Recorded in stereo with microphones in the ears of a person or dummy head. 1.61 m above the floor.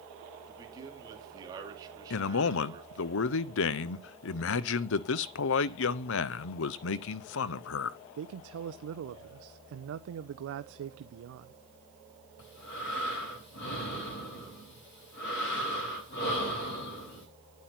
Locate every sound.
0.5 s a man speaking: 20° right (ahead or behind), 2.5 m
2.1 s a man speaking: 65° left (ahead or behind), 0.5 m
8.2 s a man speaking: 75° right (ahead or behind), 0.7 m
12.4 s breathing: 65° left (ahead or behind), 6 m